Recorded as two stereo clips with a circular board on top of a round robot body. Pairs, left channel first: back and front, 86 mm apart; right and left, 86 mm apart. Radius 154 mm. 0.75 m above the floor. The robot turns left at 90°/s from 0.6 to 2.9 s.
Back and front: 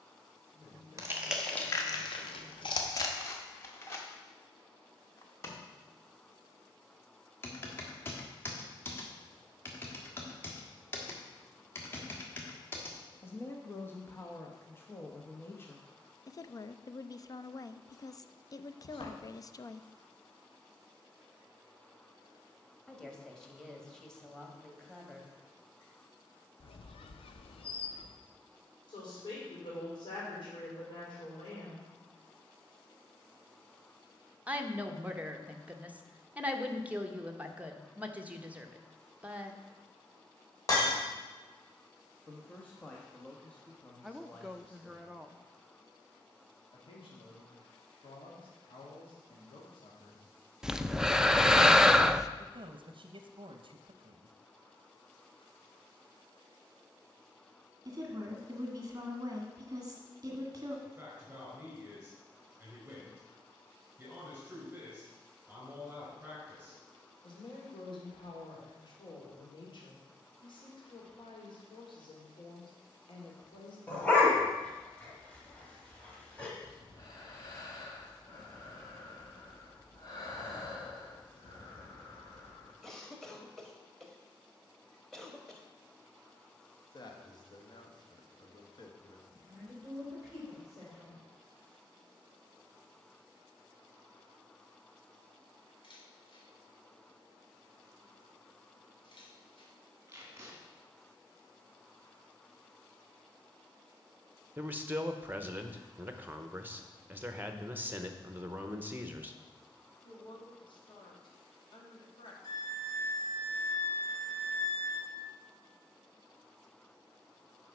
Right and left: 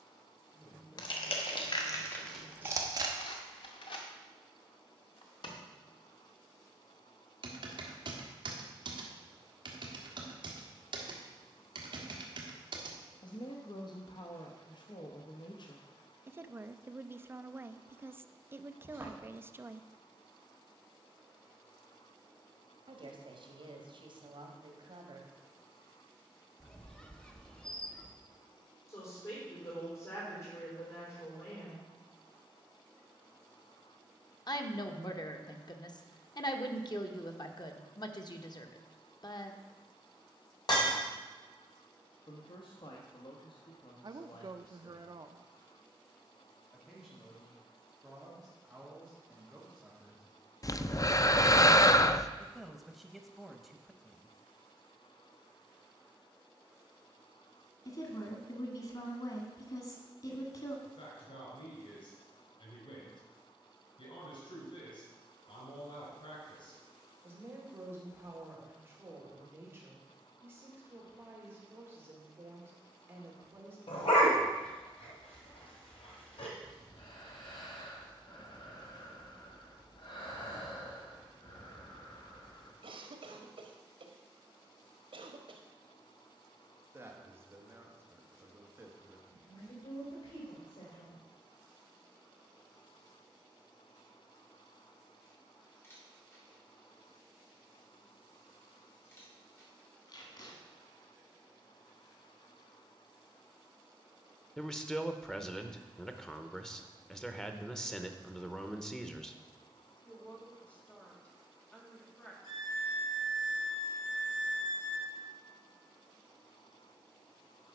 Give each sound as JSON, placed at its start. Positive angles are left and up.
{"t": 1.0, "sound": "crushing", "azimuth_deg": -55, "distance_m": 1.2}
{"t": 3.2, "sound": "a rattle", "azimuth_deg": -120, "distance_m": 0.5}
{"t": 7.4, "sound": "typing on a keyboard", "azimuth_deg": 115, "distance_m": 1.4}
{"t": 13.2, "sound": "a woman speaking", "azimuth_deg": -115, "distance_m": 0.9}
{"t": 16.3, "sound": "a woman speaking", "azimuth_deg": 150, "distance_m": 0.6}
{"t": 18.8, "sound": "a thud", "azimuth_deg": 160, "distance_m": 1.5}
{"t": 22.9, "sound": "a woman speaking", "azimuth_deg": 95, "distance_m": 1.9}
{"t": 26.6, "sound": "a squeak", "azimuth_deg": -170, "distance_m": 0.6}
{"t": 28.9, "sound": "a woman speaking", "azimuth_deg": -145, "distance_m": 4.0}
{"t": 34.5, "sound": "a woman speaking", "azimuth_deg": -70, "distance_m": 1.1}
{"t": 40.7, "sound": "breaking glass", "azimuth_deg": -130, "distance_m": 2.5}
{"t": 42.3, "sound": "a man speaking", "azimuth_deg": -110, "distance_m": 1.3}
{"t": 44.0, "sound": "a woman speaking", "azimuth_deg": 90, "distance_m": 0.5}
{"t": 46.7, "sound": "a man speaking", "azimuth_deg": 180, "distance_m": 1.9}
{"t": 50.6, "sound": "breathing", "azimuth_deg": -80, "distance_m": 0.6}
{"t": 52.4, "sound": "a man speaking", "azimuth_deg": 0, "distance_m": 0.7}
{"t": 57.9, "sound": "a woman speaking", "azimuth_deg": -55, "distance_m": 1.7}
{"t": 60.9, "sound": "a man speaking", "azimuth_deg": -70, "distance_m": 5.0}
{"t": 67.2, "sound": "a woman speaking", "azimuth_deg": 155, "distance_m": 2.5}
{"t": 73.9, "sound": "a dog barking", "azimuth_deg": -105, "distance_m": 1.6}
{"t": 76.6, "sound": "breathing", "azimuth_deg": -125, "distance_m": 1.7}
{"t": 82.8, "sound": "a cough", "azimuth_deg": 95, "distance_m": 1.5}
{"t": 86.9, "sound": "a man speaking", "azimuth_deg": 150, "distance_m": 1.6}
{"t": 89.3, "sound": "a woman speaking", "azimuth_deg": -85, "distance_m": 4.0}
{"t": 95.8, "sound": "a camera shutter", "azimuth_deg": -155, "distance_m": 3.0}
{"t": 100.1, "sound": "tape being pulled", "azimuth_deg": -60, "distance_m": 2.0}
{"t": 104.6, "sound": "a man speaking", "azimuth_deg": -20, "distance_m": 1.0}
{"t": 110.0, "sound": "a woman speaking", "azimuth_deg": -165, "distance_m": 2.0}
{"t": 112.4, "sound": "a violin", "azimuth_deg": -135, "distance_m": 3.5}